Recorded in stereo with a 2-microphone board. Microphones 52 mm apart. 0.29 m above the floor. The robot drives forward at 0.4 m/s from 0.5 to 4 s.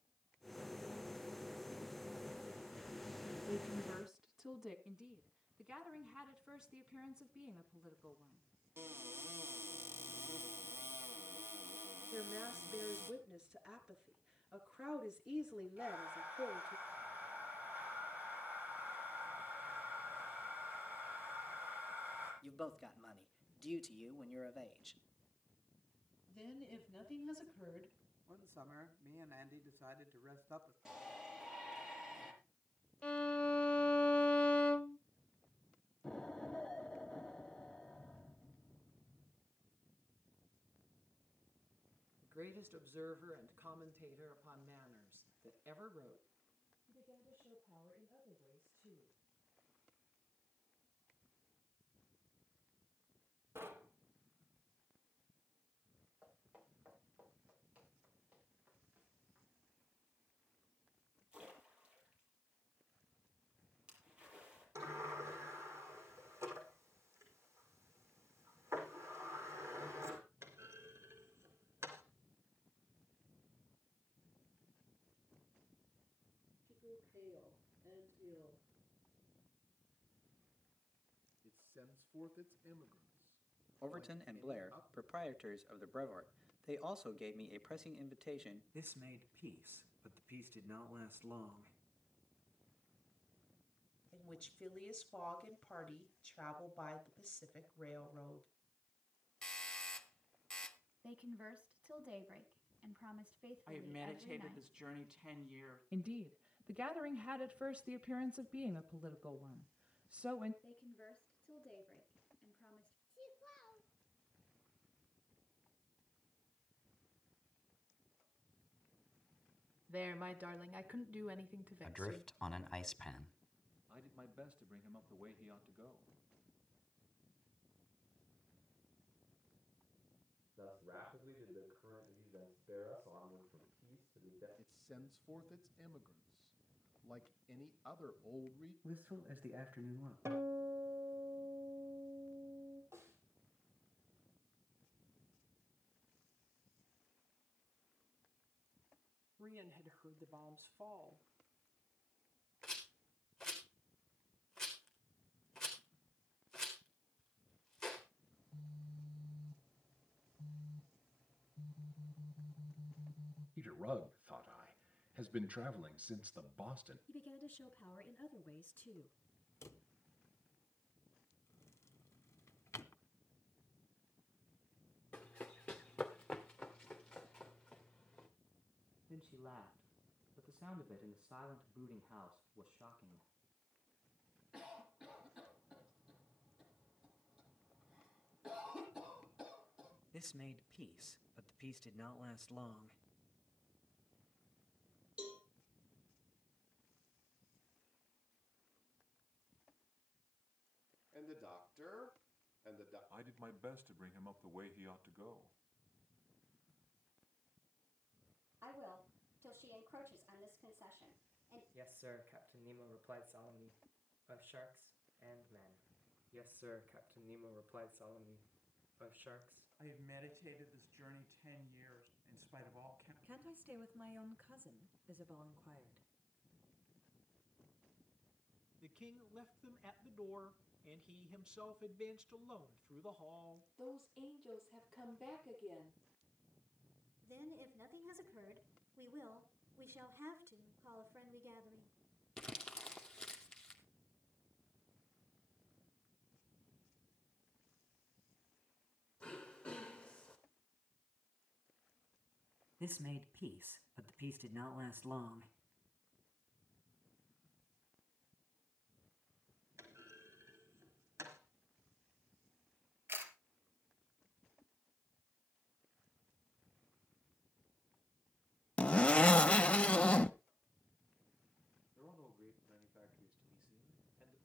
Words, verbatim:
They conversed till Dick, indeed. The gathering had at first the appearance of being a political one. Their mass bears witness to apathy. A crowd is easily led as a whole to... You've both got money, due to you when you're of age. Then, if nothing has occurred... One summer, me and Andy decided to rest up a... greatest observer and commentator upon manners that ever wrote. He began to show power in other ways, too. Pale and ill. It sends forth its immigrants. Overton and Blair, proprietors of the Brevard, they also gave me a pressing invitation. This made peace, but the peace did not last long. In which Phileas Fogg and party traveled by the Pacific Railroad. They conversed till daybreak and promised faithfully. I have meditated this journey ten years. Indeed. The gathering had at first the appearance of being a political one. So when they conversed till daybreak and promised... There, my darling, I couldn't do anything to vex you. Adrift on an ice pan. I did my best to bring him up the way he ought to go. Thus rapidly did the current of events bear us onward from peace to the death. It sends forth its immigrants, like any other old re... Wistful as the afternoon was. Rian had heard the bombs fall. Peter Rugg, thought I, has been traveling since the Boston. He began to show power in other ways, too. Then she laughed, but the sound of it in the silent, brooding house was shocking. This made peace, but the peace did not last long. And the doctor? And the doc- I did my best to bring him up the way he ought to go. I will, till she encroaches on this concession. And yes, sir, Captain Nemo replied solemnly. Of sharks and men. Yes, sir, Captain Nemo replied solemnly. Of sharks. I have meditated this journey ten years, in spite of all... Ca- Can't I stay with my own cousin? Isabel inquired. The king left them at the door, and he himself advanced alone through the hall. Those angels have come back again. Then, if nothing has occurred, we will, we shall have to call a friendly gathering. This made peace, but the peace did not last long. There are no great manufactories to be seen, and the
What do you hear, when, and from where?
3.5 s a woman speaking: 10° right (ahead or behind), 2 m
4.8 s a woman speaking: 15° right (ahead or behind), 3 m
8.8 s a cupboard door: 60° right (ahead or behind), 2 m
12.1 s a woman speaking: 15° right (ahead or behind), 4.5 m
15.8 s breathing: 35° right (ahead or behind), 9.5 m
22.4 s a man speaking: 5° left (ahead or behind), 1.1 m
26.3 s a woman speaking: 10° left (ahead or behind), 7 m
28.3 s a man speaking: 55° right (ahead or behind), 1.7 m
30.9 s a shout: 10° right (ahead or behind), 7 m
33.0 s a violin: 25° left (ahead or behind), 0.6 m
36.0 s an explosion: 10° left (ahead or behind), 1.5 m
42.2 s a woman speaking: 50° right (ahead or behind), 3 m
46.9 s a woman speaking: 45° right (ahead or behind), 6.5 m
53.5 s knocking: 60° right (ahead or behind), 2 m
56.2 s footsteps: 25° right (ahead or behind), 5.5 m; by 59.5 s 35° right (ahead or behind), 9 m
61.3 s a splash: 20° right (ahead or behind), 6.5 m
64.8 s a sliding door: 75° right (ahead or behind), 5 m
70.4 s a clunk: 75° right (ahead or behind), 2.5 m
76.7 s a woman speaking: 65° right (ahead or behind), 5 m
81.4 s a man speaking: 45° right (ahead or behind), 3 m
83.8 s a man speaking: 10° right (ahead or behind), 1.0 m
88.7 s a man speaking: 50° right (ahead or behind), 3 m
94.1 s a woman speaking: 15° left (ahead or behind), 4 m
99.4 s a doorbell: 15° left (ahead or behind), 1.4 m
101.0 s a woman speaking: 25° right (ahead or behind), 2.5 m
103.7 s a woman speaking: 15° right (ahead or behind), 3 m
105.9 s a woman speaking: 30° right (ahead or behind), 1.0 m
110.6 s a woman speaking: 20° left (ahead or behind), 5.5 m
113.1 s a child speaking: 10° left (ahead or behind), 3 m
119.9 s a woman speaking: 35° right (ahead or behind), 1.4 m
121.8 s a man speaking: 10° left (ahead or behind), 1.5 m
123.9 s a man speaking: 25° right (ahead or behind), 1.6 m
130.6 s a man speaking: 65° right (ahead or behind), 5 m
134.6 s a man speaking: centre (ahead or behind), 1.0 m
138.8 s a man speaking: 40° right (ahead or behind), 1.8 m
140.2 s a guitar: 75° right (ahead or behind), 5 m
142.9 s a snare drum: 70° right (ahead or behind), 4.5 m
149.4 s a woman speaking: 60° right (ahead or behind), 1.9 m
152.6 s a rattle: 10° left (ahead or behind), 4 m
158.3 s a phone buzzing: 5° left (ahead or behind), 9 m
163.6 s a man speaking: 30° right (ahead or behind), 1.2 m
167.1 s a woman speaking: 35° left (ahead or behind), 2 m
169.6 s a drawer: 70° left (ahead or behind), 0.8 m
175.1 s running footsteps: 25° left (ahead or behind), 1.6 m; by 178.3 s 10° left (ahead or behind), 3.5 m
179.1 s a man speaking: 20° right (ahead or behind), 2.5 m
184.5 s a cough: 10° right (ahead or behind), 8.5 m
190.1 s a man speaking: 5° left (ahead or behind), 0.9 m
195.2 s a cowbell: 25° right (ahead or behind), 5.5 m
201.1 s a man speaking: 10° right (ahead or behind), 6 m
203.1 s a man speaking: 50° right (ahead or behind), 1.5 m
208.6 s a woman speaking: 55° right (ahead or behind), 9 m
211.7 s a man speaking: 45° right (ahead or behind), 4.5 m
216.3 s a man speaking: 40° right (ahead or behind), 3.5 m
219.8 s a woman speaking: 75° right (ahead or behind), 4 m
223.2 s a woman speaking: 40° right (ahead or behind), 3 m
228.8 s a man speaking: 20° right (ahead or behind), 2 m
233.8 s a woman speaking: 5° right (ahead or behind), 7 m
237.2 s a woman speaking: 60° right (ahead or behind), 2.5 m
242.4 s crumpling: 15° left (ahead or behind), 2 m
249.2 s throat clearing: 20° left (ahead or behind), 2.5 m
252.8 s a man speaking: 45° right (ahead or behind), 2.5 m
259.8 s a clunk: 75° right (ahead or behind), 3.5 m
263.1 s a camera shutter: 55° right (ahead or behind), 3 m
268.8 s a zipper: 25° left (ahead or behind), 0.7 m
271.9 s a man speaking: 20° right (ahead or behind), 7 m